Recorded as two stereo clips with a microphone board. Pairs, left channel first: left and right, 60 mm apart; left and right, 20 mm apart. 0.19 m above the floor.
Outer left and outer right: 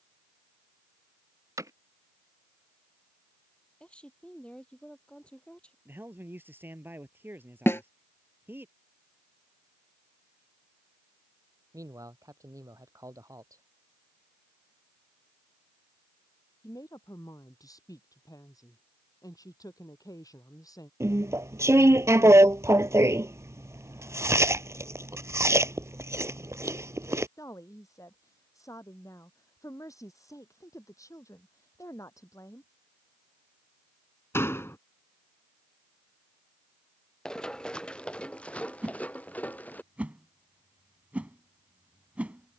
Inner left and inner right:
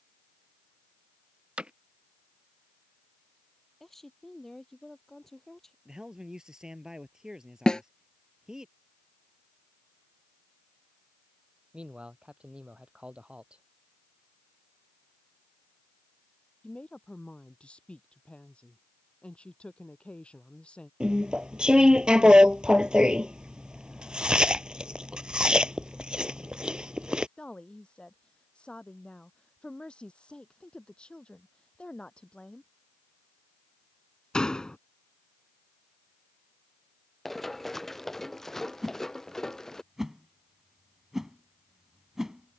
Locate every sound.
1.6 s hammering: 60° right (ahead or behind)
3.8 s a woman speaking: 20° left (ahead or behind)
5.8 s a man speaking: 35° right (ahead or behind)
7.7 s a snare drum: 45° left (ahead or behind)
11.7 s a man speaking: 65° right (ahead or behind)
16.6 s a woman speaking: 75° left (ahead or behind)
21.0 s chewing: 50° right (ahead or behind)
27.4 s a woman speaking: 65° left (ahead or behind)
34.3 s a door slam: 45° left (ahead or behind)
37.2 s running footsteps: 15° left (ahead or behind); by 39.8 s 30° left (ahead or behind)
38.8 s a whoosh: 25° right (ahead or behind)